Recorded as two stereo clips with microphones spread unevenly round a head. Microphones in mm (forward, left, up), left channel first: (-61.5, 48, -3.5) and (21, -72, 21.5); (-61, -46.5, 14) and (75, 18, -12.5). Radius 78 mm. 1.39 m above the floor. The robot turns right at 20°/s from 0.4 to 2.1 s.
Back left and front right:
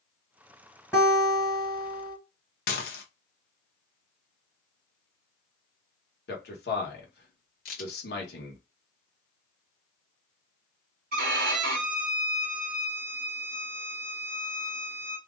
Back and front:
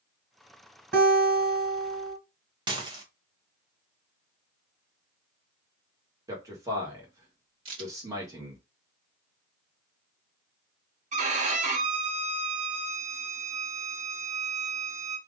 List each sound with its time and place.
0.9 s a guitar: 40° left, 2 m; by 2.2 s 65° left, 2 m
2.7 s dishes clattering: 90° left, 0.9 m
6.3 s a man speaking: 95° left, 1.6 m
7.7 s a crack: 85° left, 1.4 m
11.1 s a violin: 15° right, 1.2 m